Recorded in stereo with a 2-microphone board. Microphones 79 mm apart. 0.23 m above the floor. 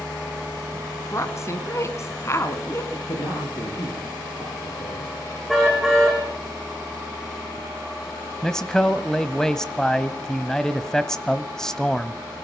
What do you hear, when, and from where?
1.1 s a woman speaking: 35° left (ahead or behind), 2.5 m
2.9 s a man speaking: 65° left (ahead or behind), 6 m
5.5 s a car horn: centre (ahead or behind), 7.5 m
8.4 s a man speaking: 5° left (ahead or behind), 1.1 m